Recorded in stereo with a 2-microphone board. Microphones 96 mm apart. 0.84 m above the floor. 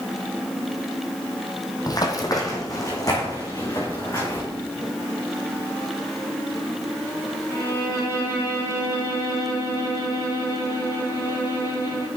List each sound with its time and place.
1.9 s running footsteps: 40° left (ahead or behind), 1.5 m; by 4.4 s 35° left (ahead or behind), 4.5 m
7.5 s a violin: 45° left (ahead or behind), 4.5 m